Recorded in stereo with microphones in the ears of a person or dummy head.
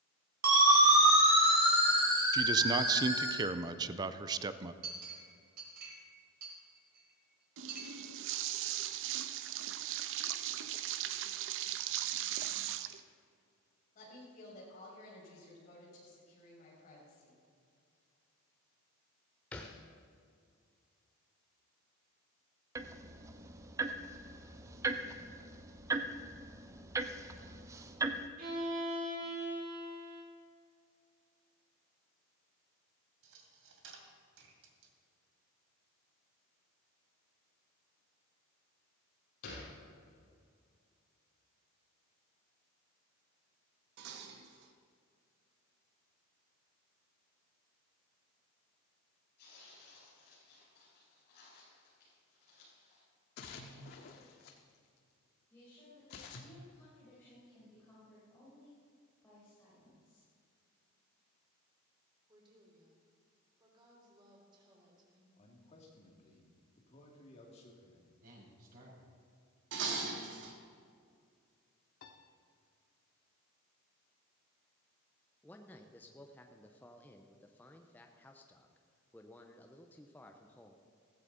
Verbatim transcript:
She does not seem to care much about her stepmother. Let me feel that all your energies are devoted to securing my privacy. You should have seen contradiction can be conquered only by silence. Cordelia, for God's love, tell it. Unquestionably, the poetry outshook her. Then, startled, One night this wolf happened to fall in with a fine fat house dog, who had wandered a little too far from home.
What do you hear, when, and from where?
0.4 s a siren: 45° right (ahead or behind), 2 m; by 3.3 s 15° right (ahead or behind), 3 m
2.3 s a man speaking: 25° right (ahead or behind), 0.6 m
4.8 s a clink: 55° right (ahead or behind), 5 m
7.6 s a running tap: 75° right (ahead or behind), 0.7 m
13.9 s a woman speaking: 40° left (ahead or behind), 6 m
19.5 s a thud: 5° left (ahead or behind), 0.8 m
22.8 s ticking: 15° right (ahead or behind), 0.8 m
28.4 s a violin: 45° right (ahead or behind), 2.5 m
33.2 s a dropped coin: 75° right (ahead or behind), 2.5 m
39.4 s a thud: 70° left (ahead or behind), 5 m
44.0 s dishes clattering: 60° right (ahead or behind), 1.1 m
49.4 s tearing paper: 50° left (ahead or behind), 6 m
53.4 s a splash: 55° left (ahead or behind), 1.3 m
55.5 s a woman speaking: 10° left (ahead or behind), 4.5 m
62.3 s a woman speaking: 25° right (ahead or behind), 4 m
65.4 s a man speaking: 30° left (ahead or behind), 2.5 m
68.2 s a man speaking: 55° right (ahead or behind), 6.5 m
69.7 s dishes clattering: 60° right (ahead or behind), 1.6 m
72.0 s a piano: 50° left (ahead or behind), 1.0 m
75.4 s a man speaking: 5° left (ahead or behind), 0.9 m